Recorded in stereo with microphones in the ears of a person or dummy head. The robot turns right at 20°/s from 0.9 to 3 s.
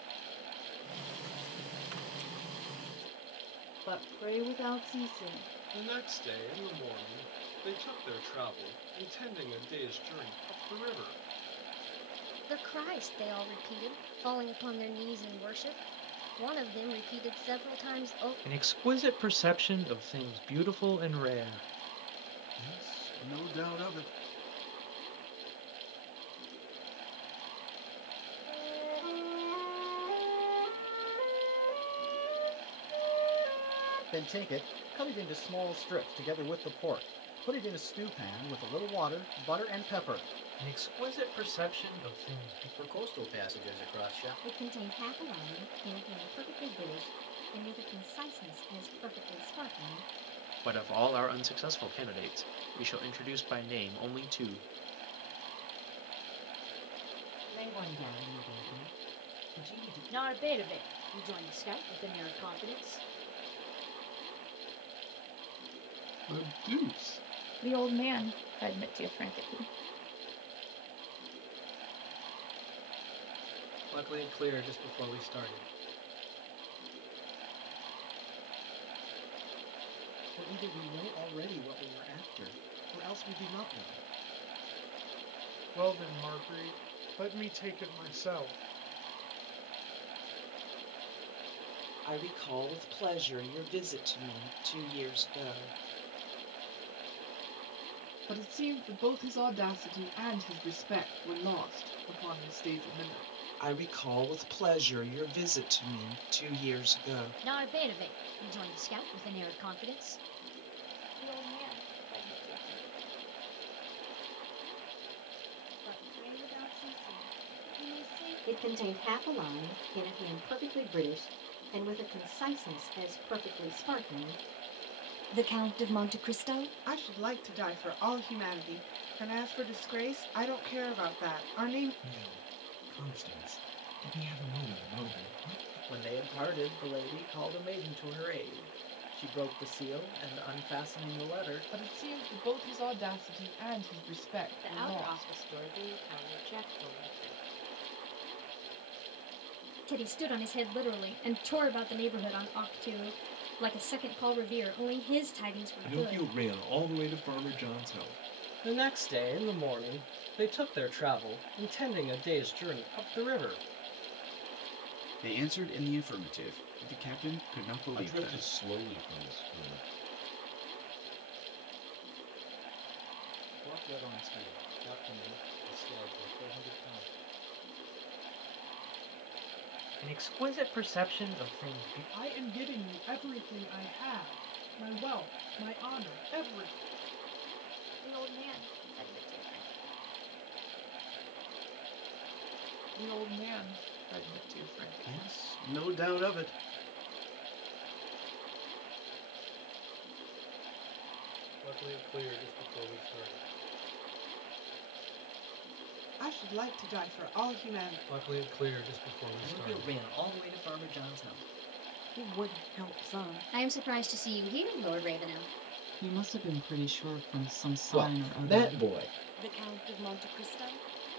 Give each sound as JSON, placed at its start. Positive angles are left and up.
{"t": 3.9, "sound": "a woman speaking", "side_deg": 15, "distance_m": 0.5}
{"t": 5.7, "sound": "a man speaking", "side_deg": -65, "distance_m": 1.0}
{"t": 12.5, "sound": "a woman speaking", "side_deg": -80, "distance_m": 0.6}
{"t": 18.4, "sound": "a man speaking", "side_deg": -55, "distance_m": 0.5}
{"t": 22.6, "sound": "a man speaking", "side_deg": 70, "distance_m": 0.7}
{"t": 28.5, "sound": "a flute", "side_deg": -35, "distance_m": 1.7}
{"t": 34.1, "sound": "a man speaking", "side_deg": 15, "distance_m": 0.5}
{"t": 40.6, "sound": "a man speaking", "side_deg": -65, "distance_m": 1.5}
{"t": 42.8, "sound": "a man speaking", "side_deg": -40, "distance_m": 1.2}
{"t": 44.4, "sound": "a woman speaking", "side_deg": -20, "distance_m": 0.6}
{"t": 50.6, "sound": "a man speaking", "side_deg": -75, "distance_m": 0.6}
{"t": 57.5, "sound": "a woman speaking", "side_deg": 20, "distance_m": 0.7}
{"t": 60.1, "sound": "a woman speaking", "side_deg": -10, "distance_m": 0.6}
{"t": 66.3, "sound": "a woman speaking", "side_deg": -25, "distance_m": 1.0}
{"t": 67.6, "sound": "a woman speaking", "side_deg": 15, "distance_m": 0.8}
{"t": 73.9, "sound": "a man speaking", "side_deg": -85, "distance_m": 1.2}
{"t": 80.4, "sound": "a man speaking", "side_deg": -55, "distance_m": 0.8}
{"t": 85.8, "sound": "a man speaking", "side_deg": -10, "distance_m": 0.6}
{"t": 92.0, "sound": "a woman speaking", "side_deg": -25, "distance_m": 1.0}
{"t": 98.3, "sound": "a woman speaking", "side_deg": -50, "distance_m": 0.8}
{"t": 103.6, "sound": "a woman speaking", "side_deg": -75, "distance_m": 1.2}
{"t": 107.4, "sound": "a woman speaking", "side_deg": -75, "distance_m": 0.7}
{"t": 111.2, "sound": "a woman speaking", "side_deg": -25, "distance_m": 1.0}
{"t": 115.8, "sound": "a woman speaking", "side_deg": -65, "distance_m": 1.5}
{"t": 118.5, "sound": "a woman speaking", "side_deg": -55, "distance_m": 1.0}
{"t": 125.3, "sound": "a woman speaking", "side_deg": -20, "distance_m": 0.7}
{"t": 126.9, "sound": "a woman speaking", "side_deg": -55, "distance_m": 1.1}
{"t": 132.0, "sound": "a woman speaking", "side_deg": 5, "distance_m": 1.2}
{"t": 135.9, "sound": "a man speaking", "side_deg": 5, "distance_m": 0.6}
{"t": 141.7, "sound": "a woman speaking", "side_deg": 0, "distance_m": 1.3}
{"t": 144.5, "sound": "a woman speaking", "side_deg": -35, "distance_m": 0.8}
{"t": 149.9, "sound": "a woman speaking", "side_deg": -30, "distance_m": 0.9}
{"t": 155.8, "sound": "a man speaking", "side_deg": -40, "distance_m": 0.9}
{"t": 158.6, "sound": "a man speaking", "side_deg": -40, "distance_m": 1.3}
{"t": 165.2, "sound": "a man speaking", "side_deg": 40, "distance_m": 0.8}
{"t": 167.9, "sound": "a man speaking", "side_deg": -60, "distance_m": 1.5}
{"t": 173.6, "sound": "a man speaking", "side_deg": -45, "distance_m": 1.4}
{"t": 180.0, "sound": "a man speaking", "side_deg": -10, "distance_m": 0.7}
{"t": 182.1, "sound": "a woman speaking", "side_deg": -20, "distance_m": 0.7}
{"t": 188.0, "sound": "a woman speaking", "side_deg": -75, "distance_m": 1.4}
{"t": 193.0, "sound": "a woman speaking", "side_deg": -80, "distance_m": 0.9}
{"t": 195.1, "sound": "a man speaking", "side_deg": 5, "distance_m": 0.6}
{"t": 201.6, "sound": "a man speaking", "side_deg": -10, "distance_m": 1.0}
{"t": 206.2, "sound": "a woman speaking", "side_deg": -65, "distance_m": 1.5}
{"t": 208.1, "sound": "a man speaking", "side_deg": -65, "distance_m": 1.4}
{"t": 209.4, "sound": "a man speaking", "side_deg": -45, "distance_m": 1.2}
{"t": 212.2, "sound": "a woman speaking", "side_deg": 5, "distance_m": 0.6}
{"t": 213.5, "sound": "a woman speaking", "side_deg": -50, "distance_m": 1.1}
{"t": 216.0, "sound": "a woman speaking", "side_deg": -65, "distance_m": 1.7}
{"t": 217.9, "sound": "a man speaking", "side_deg": -60, "distance_m": 0.8}
{"t": 219.4, "sound": "a woman speaking", "side_deg": 0, "distance_m": 0.6}